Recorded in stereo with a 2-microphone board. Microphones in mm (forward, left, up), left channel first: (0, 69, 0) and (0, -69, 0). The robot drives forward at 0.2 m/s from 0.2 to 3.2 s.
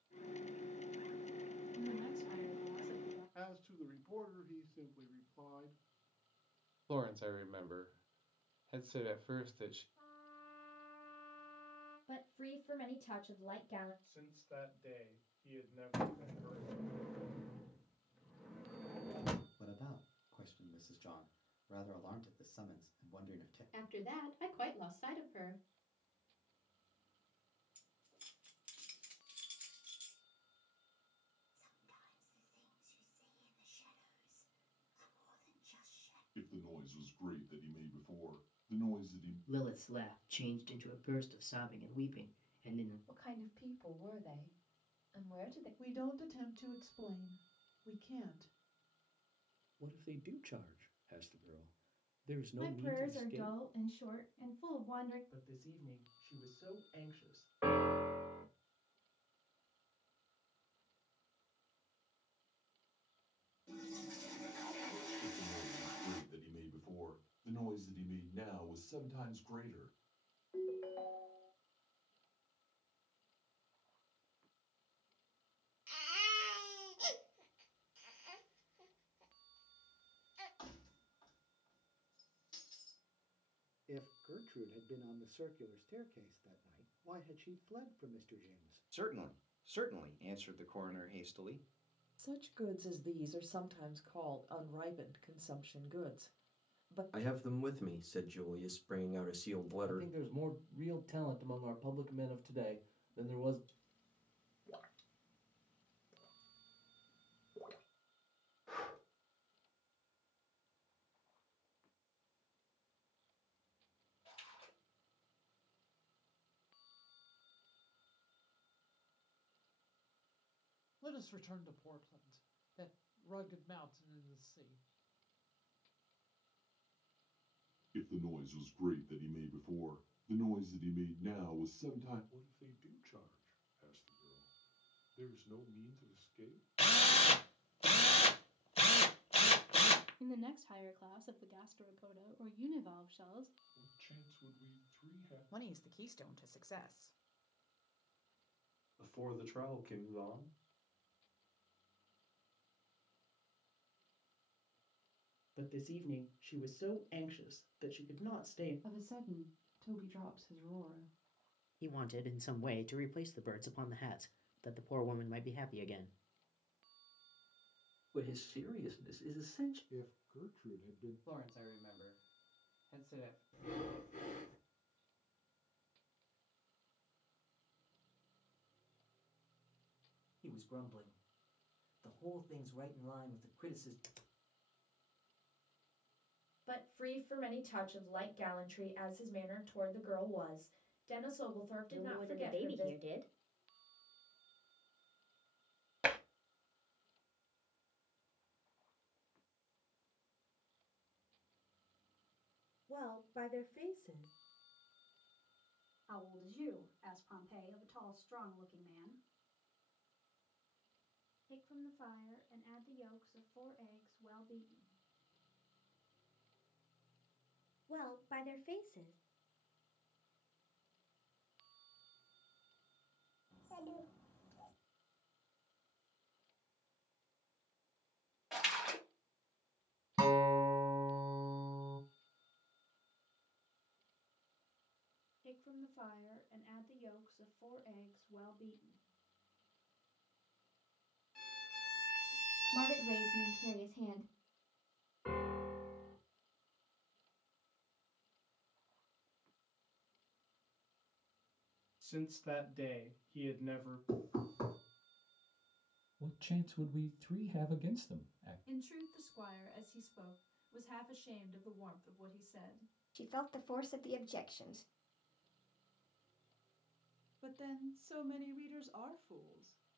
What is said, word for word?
In the next paragraph, as to the reporter, he simply replied, Florence, I remember, had said at first that she... But free from any touch of light gallantry. Since that day, he had never been hurt. What about? Questioned Missus John, rather alarmed at this summons and wondering if... T- After that, I quite lost sight of her. Sometimes the things you see in the shadows are more than just shadows. If the noise was great that he made before, the noise that he... Lilith's laugh changed into a burst of sobbing and weeping, and in... What kind of people were they? And where did they... We don't attempt to explain. We can't. What if they do charge? Asked the girl. There's no My need prayers to escape. Are dull and short and full of wandering. But this evening, she was so anxious. If the noise was great that he made before, the noise that he made now was seven times greater. If Gertrude had been on the circular staircase that night, why had she fled from Mister James? Certainly, certainly, answered the coroner hastily. Such goods as these are sometimes called unripened consumption goods. But I have them with me, said Julius, bringing out a sealed letter. I think there's more real talent among our public men of today than there was... Let us return to Portland, that rugged mountain in the sea. If the noise was great that he made before, the noise that he made now was seven times... What if they do charge? Asked the girl. There's no means of escape? In the next higher class of the gastropoda or univalve shells... What chance would we three have? Money is the keystone to success. Before the trial can move on... But this evening, she was so anxious that she could not stay. Of a sudden, Toby drops his roar. He wanted, in some way, to replace the birds upon the hats, that the poor woman might be happy again. But his seriousness is essential. If Gertrude had been... Florence, I remember, had said it. He was grumbling. The whole thing's right in line with the criticism... But free from any touch of light gallantry as his manner toward the girl was, Dennis Oglethorpe did no not forget the baby her here did. Well, by their faces. How old is you? Asked Pompey of a tall, strong-looking man. Take from the fire and add the yolks of four eggs well beaten. Well, by their faces. Hello. Take from the fire and add the yolks of four eggs well beaten. Margaret raised an imperious hand. Since that day, he had never... What chance would we three have against them? In truth, the squire, as he spoke, was half ashamed of the warmth of what he said. She felt the force of the objections. But then, so many readers are fools.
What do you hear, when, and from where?
1.8 s a woman speaking: 25° left (ahead or behind), 3 m; by 3.2 s 20° left (ahead or behind), 3 m
3.4 s a man speaking: 5° left (ahead or behind), 1.1 m
6.9 s a man speaking: 40° right (ahead or behind), 0.6 m
10.0 s a trumpet: 25° left (ahead or behind), 1.9 m
12.1 s a woman speaking: 55° left (ahead or behind), 0.7 m
14.0 s a man speaking: 15° right (ahead or behind), 2.5 m
15.9 s a sliding door: centre (ahead or behind), 0.7 m
19.6 s a man speaking: 35° left (ahead or behind), 1.0 m
23.7 s a woman speaking: 60° left (ahead or behind), 1.6 m
27.8 s keys jangling: 10° right (ahead or behind), 1.2 m
31.6 s whispering: 20° left (ahead or behind), 1.2 m
36.4 s a man speaking: 35° left (ahead or behind), 1.5 m
39.5 s a man speaking: 75° left (ahead or behind), 1.3 m
43.1 s a woman speaking: 15° left (ahead or behind), 3 m
45.8 s a woman speaking: 20° left (ahead or behind), 2.5 m
49.8 s a man speaking: 75° right (ahead or behind), 0.6 m
52.6 s a woman speaking: 45° left (ahead or behind), 1.6 m
55.3 s a woman speaking: 20° left (ahead or behind), 3 m
57.6 s a piano: 15° right (ahead or behind), 2.5 m
63.7 s a toilet flushing: 15° left (ahead or behind), 2.5 m
65.2 s a man speaking: 25° left (ahead or behind), 2.5 m
70.5 s a ringtone: 20° left (ahead or behind), 0.8 m
75.9 s a baby crying: 15° right (ahead or behind), 1.8 m
80.6 s keys jangling: 30° left (ahead or behind), 1.9 m
83.9 s a man speaking: 65° right (ahead or behind), 0.6 m
88.9 s a man speaking: 50° right (ahead or behind), 0.7 m
92.2 s a woman speaking: 35° right (ahead or behind), 0.7 m
97.1 s a man speaking: centre (ahead or behind), 0.8 m
99.8 s a man speaking: 60° right (ahead or behind), 0.7 m
103.7 s a pop: 10° left (ahead or behind), 0.8 m
108.7 s breathing: 5° left (ahead or behind), 1.2 m
114.2 s a splash: 40° left (ahead or behind), 2 m
121.0 s a man speaking: 30° left (ahead or behind), 0.7 m
127.9 s a man speaking: 50° right (ahead or behind), 1.1 m
132.3 s a man speaking: centre (ahead or behind), 2 m
136.8 s a drill: 45° left (ahead or behind), 0.7 m
140.2 s a woman speaking: 35° right (ahead or behind), 0.7 m
143.8 s a man speaking: 50° left (ahead or behind), 1.9 m
145.5 s a woman speaking: 25° left (ahead or behind), 0.5 m
149.0 s a man speaking: 10° right (ahead or behind), 1.8 m
155.6 s a woman speaking: 65° left (ahead or behind), 1.2 m
158.8 s a woman speaking: 20° right (ahead or behind), 0.9 m
161.8 s a man speaking: 75° left (ahead or behind), 0.5 m
168.1 s a man speaking: 20° right (ahead or behind), 2.5 m
169.9 s a man speaking: 50° left (ahead or behind), 0.8 m
171.3 s a man speaking: 30° left (ahead or behind), 1.2 m
173.5 s breathing: 65° left (ahead or behind), 0.8 m
180.4 s a man speaking: 15° left (ahead or behind), 1.7 m
184.0 s a finger snap: 65° left (ahead or behind), 0.7 m
186.7 s a woman speaking: 65° left (ahead or behind), 1.3 m
191.9 s a woman speaking: 55° right (ahead or behind), 0.7 m
196.0 s tapping: 10° right (ahead or behind), 0.5 m
202.9 s a woman speaking: 75° left (ahead or behind), 1.7 m
206.1 s a woman speaking: 10° right (ahead or behind), 2.5 m
211.5 s a woman speaking: 20° left (ahead or behind), 1.9 m
217.9 s a woman speaking: 80° left, 0.7 m
223.5 s a child speaking: 15° left (ahead or behind), 0.9 m
228.5 s a splash: centre (ahead or behind), 1.5 m
230.2 s a guitar: 25° right (ahead or behind), 1.4 m
235.4 s a woman speaking: 55° left (ahead or behind), 1.1 m
241.3 s a violin: centre (ahead or behind), 2 m
242.7 s a woman speaking: 50° left (ahead or behind), 1.3 m
245.2 s a piano: 5° left (ahead or behind), 3 m
252.0 s a man speaking: 35° right (ahead or behind), 1.6 m
254.1 s knocking: 25° left (ahead or behind), 3 m
256.2 s a man speaking: 45° right (ahead or behind), 0.9 m
258.7 s a woman speaking: 5° right (ahead or behind), 3 m
263.1 s a woman speaking: 35° left (ahead or behind), 0.7 m
267.4 s a woman speaking: 45° right (ahead or behind), 0.8 m